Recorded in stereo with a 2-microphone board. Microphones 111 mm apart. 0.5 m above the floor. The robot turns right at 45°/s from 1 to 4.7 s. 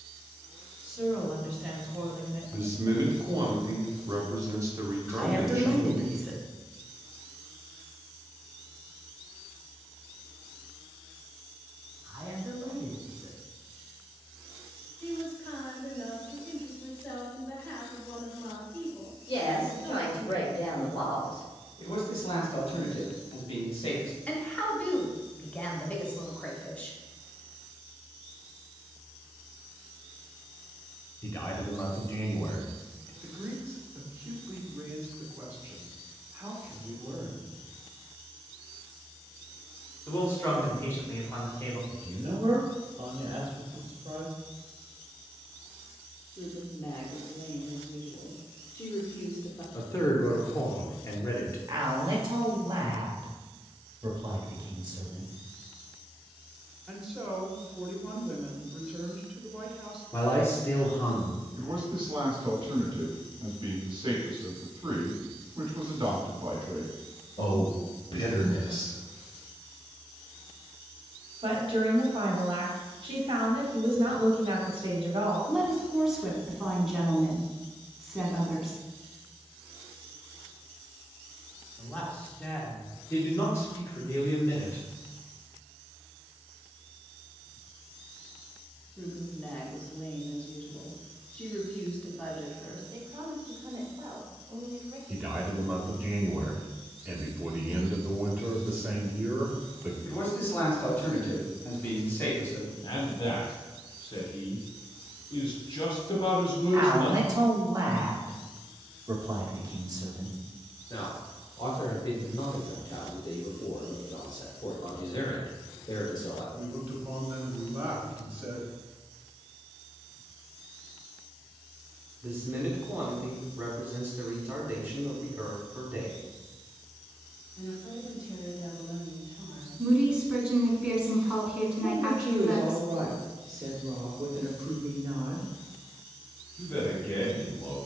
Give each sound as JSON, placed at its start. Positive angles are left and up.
{"t": 0.8, "sound": "a woman speaking", "side_deg": 10, "distance_m": 1.1}
{"t": 2.5, "sound": "a man speaking", "azimuth_deg": -145, "distance_m": 0.9}
{"t": 5.1, "sound": "a man speaking", "side_deg": -5, "distance_m": 0.8}
{"t": 12.0, "sound": "a man speaking", "side_deg": -40, "distance_m": 1.5}
{"t": 15.0, "sound": "a woman speaking", "side_deg": 20, "distance_m": 1.7}
{"t": 19.3, "sound": "a woman speaking", "side_deg": 50, "distance_m": 1.8}
{"t": 21.8, "sound": "a man speaking", "side_deg": 60, "distance_m": 1.5}
{"t": 24.3, "sound": "a woman speaking", "side_deg": 15, "distance_m": 0.8}
{"t": 31.2, "sound": "a man speaking", "side_deg": 25, "distance_m": 0.8}
{"t": 33.2, "sound": "a man speaking", "side_deg": -20, "distance_m": 1.4}
{"t": 40.1, "sound": "a man speaking", "side_deg": 25, "distance_m": 1.2}
{"t": 41.9, "sound": "a man speaking", "side_deg": -45, "distance_m": 1.0}
{"t": 46.4, "sound": "a woman speaking", "side_deg": 30, "distance_m": 0.7}
{"t": 49.7, "sound": "a man speaking", "side_deg": 30, "distance_m": 0.8}
{"t": 51.7, "sound": "a man speaking", "side_deg": -45, "distance_m": 1.0}
{"t": 56.9, "sound": "a woman speaking", "side_deg": -5, "distance_m": 0.8}
{"t": 60.1, "sound": "a man speaking", "side_deg": 20, "distance_m": 0.9}
{"t": 61.5, "sound": "a man speaking", "side_deg": -50, "distance_m": 1.1}
{"t": 67.4, "sound": "a man speaking", "side_deg": 50, "distance_m": 1.6}
{"t": 71.4, "sound": "a woman speaking", "side_deg": -55, "distance_m": 1.1}
{"t": 75.5, "sound": "a woman speaking", "side_deg": -5, "distance_m": 1.0}
{"t": 81.8, "sound": "a man speaking", "side_deg": 10, "distance_m": 1.0}
{"t": 83.1, "sound": "a man speaking", "side_deg": 25, "distance_m": 1.6}
{"t": 89.0, "sound": "a woman speaking", "side_deg": 10, "distance_m": 1.0}
{"t": 92.9, "sound": "a woman speaking", "side_deg": -35, "distance_m": 1.1}
{"t": 95.1, "sound": "a man speaking", "side_deg": -20, "distance_m": 1.2}
{"t": 100.0, "sound": "a man speaking", "side_deg": 20, "distance_m": 1.2}
{"t": 102.8, "sound": "a man speaking", "side_deg": 45, "distance_m": 1.1}
{"t": 106.7, "sound": "a man speaking", "side_deg": -35, "distance_m": 1.0}
{"t": 110.9, "sound": "a man speaking", "side_deg": 40, "distance_m": 1.2}
{"t": 116.5, "sound": "a man speaking", "side_deg": -20, "distance_m": 0.9}
{"t": 122.2, "sound": "a man speaking", "side_deg": -20, "distance_m": 1.2}
{"t": 127.5, "sound": "a woman speaking", "side_deg": 35, "distance_m": 2.0}
{"t": 129.8, "sound": "a woman speaking", "side_deg": -10, "distance_m": 1.0}
{"t": 131.8, "sound": "a woman speaking", "side_deg": -30, "distance_m": 0.9}
{"t": 136.6, "sound": "a man speaking", "side_deg": 20, "distance_m": 1.5}